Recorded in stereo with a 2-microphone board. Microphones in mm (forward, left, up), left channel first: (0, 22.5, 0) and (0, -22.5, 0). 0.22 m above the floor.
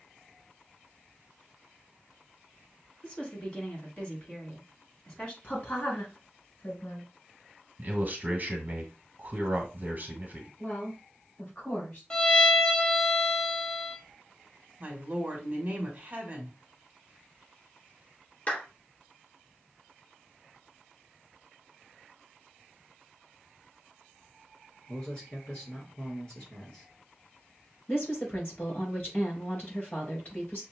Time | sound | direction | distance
3.0 | a woman speaking | 20° left (ahead or behind) | 1.9 m
5.4 | a woman speaking | 40° left (ahead or behind) | 3 m
7.8 | a man speaking | 40° right (ahead or behind) | 1.5 m
10.6 | a woman speaking | 35° left (ahead or behind) | 3 m
12.1 | a violin | 20° left (ahead or behind) | 2 m
14.8 | a woman speaking | 35° right (ahead or behind) | 1.3 m
18.5 | a clap | 30° left (ahead or behind) | 2.5 m
24.9 | a man speaking | 20° left (ahead or behind) | 3.5 m
27.9 | a woman speaking | 35° left (ahead or behind) | 3.5 m